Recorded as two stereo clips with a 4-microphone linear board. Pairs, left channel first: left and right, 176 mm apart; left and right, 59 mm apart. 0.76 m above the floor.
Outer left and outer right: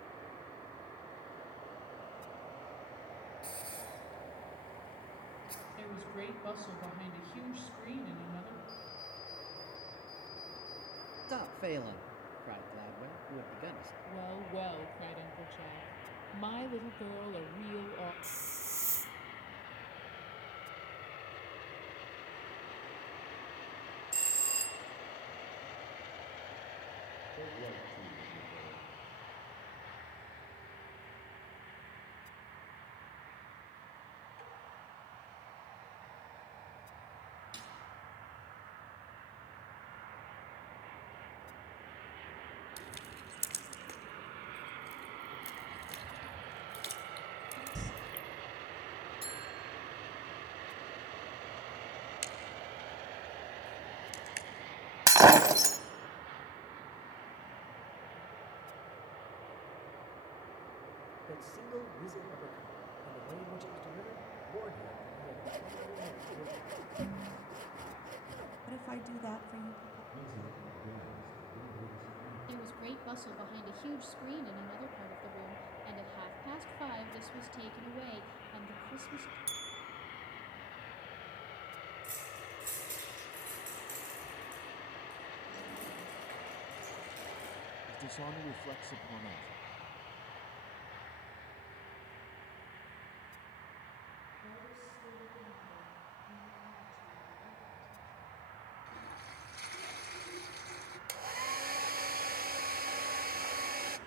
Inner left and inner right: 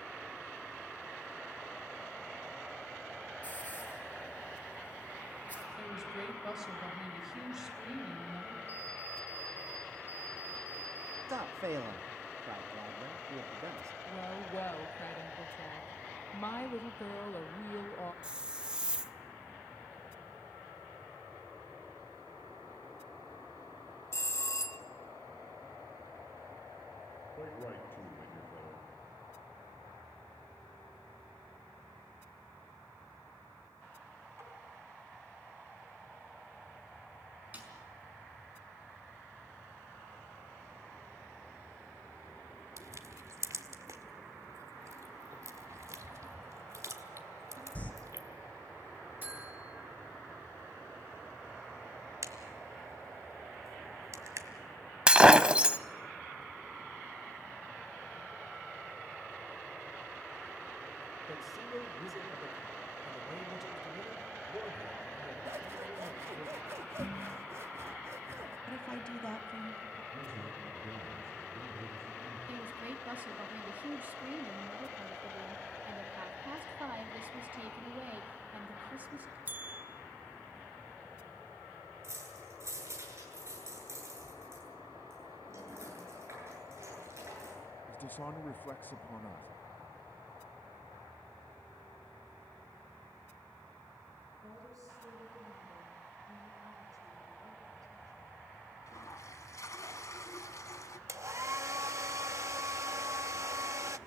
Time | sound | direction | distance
3.4 | a hiss | 30° left (ahead or behind) | 6.5 m
5.8 | a woman speaking | 10° right (ahead or behind) | 4.5 m
8.7 | an alarm clock | 25° left (ahead or behind) | 7.5 m
11.3 | a man speaking | 55° right (ahead or behind) | 0.9 m
14.1 | a woman speaking | 40° left (ahead or behind) | 0.9 m
18.2 | a hiss | 15° right (ahead or behind) | 0.5 m
24.1 | a bell | 50° left (ahead or behind) | 1.5 m
27.4 | a man speaking | 40° left (ahead or behind) | 2.5 m
34.4 | tapping | 60° right (ahead or behind) | 7 m
37.5 | a snare drum | 25° right (ahead or behind) | 5 m
42.8 | crushing | 65° right (ahead or behind) | 1.7 m
47.8 | crumpling | 20° left (ahead or behind) | 3 m
49.2 | a buzzer | 30° right (ahead or behind) | 7 m
52.2 | a crack | 60° right (ahead or behind) | 1.9 m
55.1 | breaking glass | 20° right (ahead or behind) | 0.7 m
61.3 | a man speaking | centre (ahead or behind) | 2.5 m
65.5 | scissors | 50° right (ahead or behind) | 1.2 m
68.7 | a woman speaking | 15° left (ahead or behind) | 1.4 m
70.1 | a man speaking | 65° right (ahead or behind) | 7.5 m
72.5 | a woman speaking | 30° right (ahead or behind) | 1.4 m
79.5 | a bell | 35° right (ahead or behind) | 2.5 m
82.0 | keys jangling | 50° right (ahead or behind) | 9 m
87.9 | a man speaking | 35° left (ahead or behind) | 0.6 m
94.4 | a woman speaking | 85° right | 8 m
98.9 | a toilet flushing | 65° left (ahead or behind) | 1.2 m
101.1 | a hair dryer | 55° right (ahead or behind) | 0.6 m